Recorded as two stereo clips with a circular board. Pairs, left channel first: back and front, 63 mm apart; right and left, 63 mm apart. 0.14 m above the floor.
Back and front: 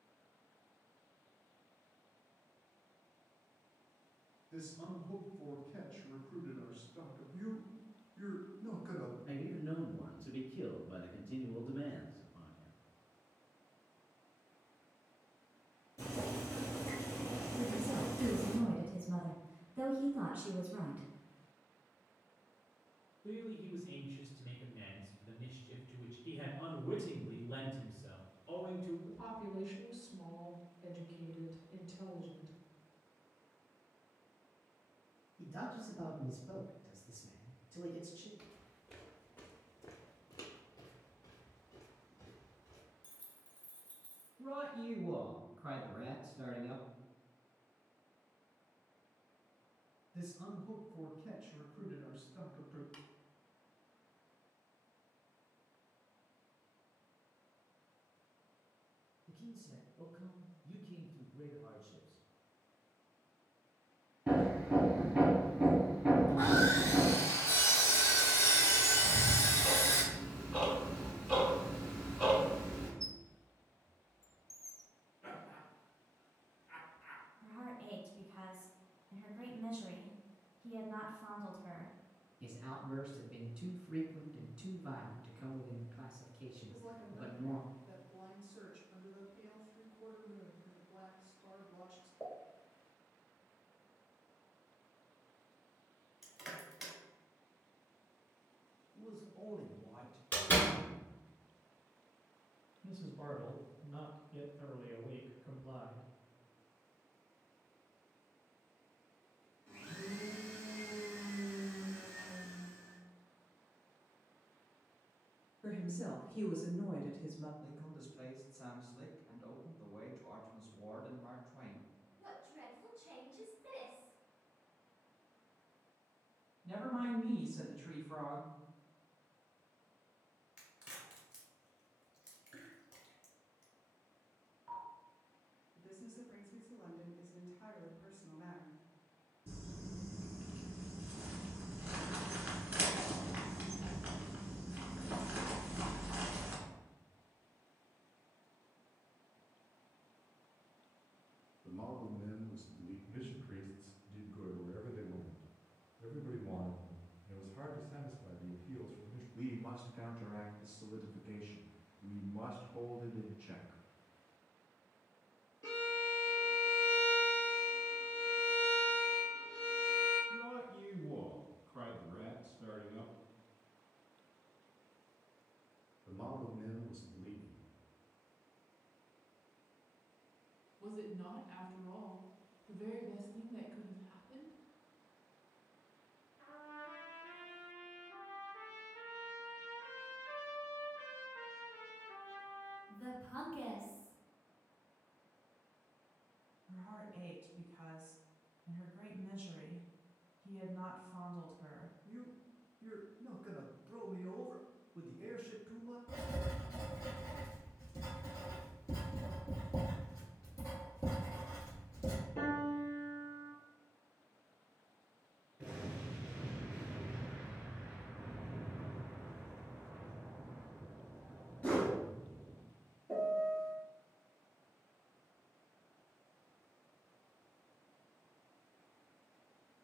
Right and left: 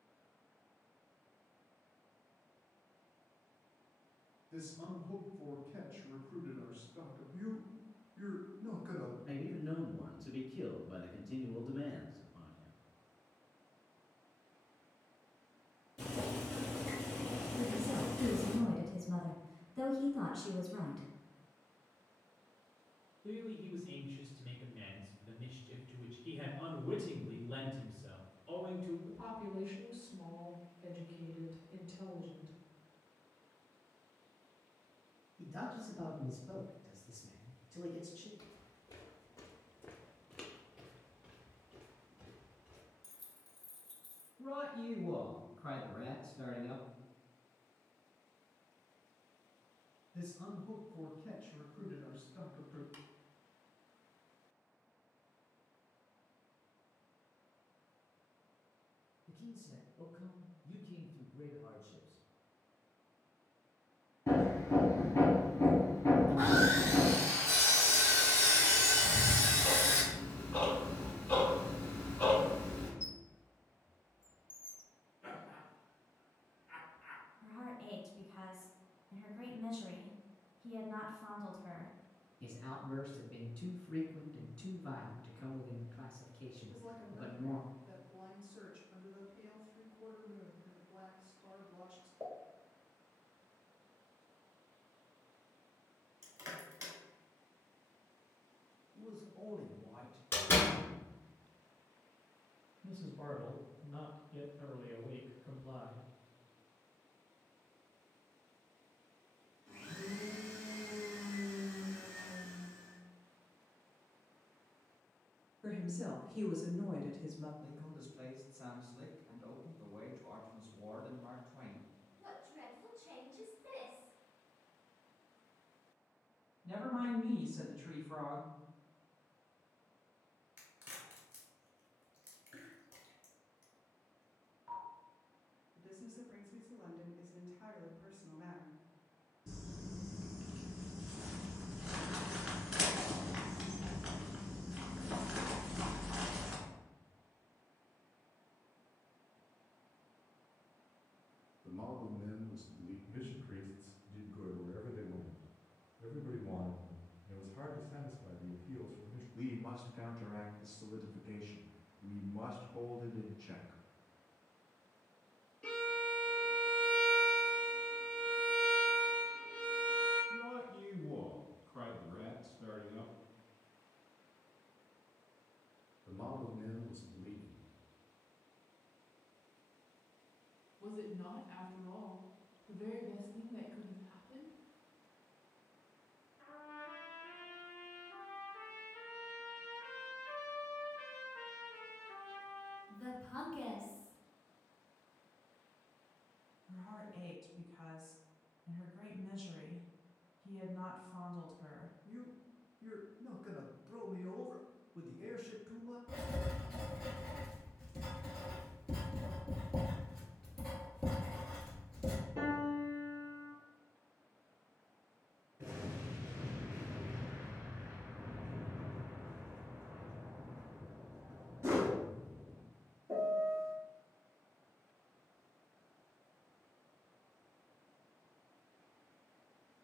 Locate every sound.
4.5 s a man speaking: 115° left, 1.7 m
7.3 s a man speaking: 65° left, 1.1 m
9.2 s a man speaking: 170° left, 1.2 m
16.0 s boiling: straight behind, 1.8 m
17.6 s a woman speaking: 5° right, 1.1 m
23.2 s a man speaking: 160° right, 1.8 m
29.1 s a woman speaking: 95° left, 1.3 m
35.4 s a man speaking: 170° left, 1.8 m
38.4 s footsteps: 80° right, 0.8 m; by 42.8 s 150° left, 1.7 m
43.0 s keys jangling: 170° right, 0.7 m
44.4 s a man speaking: 40° right, 1.1 m
50.1 s a man speaking: 65° right, 1.2 m
52.9 s tapping: 115° left, 0.5 m
59.3 s a man speaking: 90° right, 1.8 m
64.3 s hammering: 70° right, 0.9 m
66.3 s sawing: 135° left, 1.0 m
69.0 s ticking: 110° right, 1.4 m
73.0 s a squeak: 20° left, 0.6 m
75.2 s laughter: 170° right, 1.7 m
77.4 s a woman speaking: 15° left, 1.2 m
82.4 s a man speaking: 55° right, 1.5 m
86.6 s a woman speaking: 45° left, 1.3 m
92.2 s a pop: 125° left, 1.4 m
96.2 s crushing: 85° left, 1.2 m
98.9 s a man speaking: 75° left, 1.3 m
100.3 s a door slam: 125° right, 1.3 m
102.8 s a man speaking: 60° right, 1.1 m
109.7 s a blender: 135° right, 1.6 m
115.6 s a woman speaking: 160° left, 1.2 m
117.6 s a man speaking: 110° left, 1.1 m
122.2 s a woman speaking: 60° left, 1.5 m
126.6 s a woman speaking: 75° left, 1.3 m
130.6 s a crack: 60° left, 1.5 m
135.8 s a woman speaking: 150° left, 1.7 m
139.5 s crumpling: 25° left, 1.4 m
151.6 s a man speaking: 155° left, 1.1 m
153.1 s a man speaking: 105° right, 1.6 m
159.3 s a man speaking: 20° right, 1.6 m
165.6 s a violin: 165° right, 1.1 m
170.3 s a man speaking: straight ahead, 1.1 m
176.1 s a man speaking: 110° right, 1.4 m
180.8 s a woman speaking: 90° right, 1.1 m
186.4 s a trumpet: 165° right, 1.8 m
192.9 s a woman speaking: 145° right, 1.2 m
196.7 s a woman speaking: 10° left, 1.2 m
202.1 s a man speaking: 20° left, 1.2 m
206.1 s writing: 175° right, 1.7 m
212.4 s a piano: 130° left, 1.4 m
215.6 s an explosion: 65° left, 1.1 m
221.6 s a whoosh: 120° left, 1.0 m
223.1 s a piano: 100° left, 0.8 m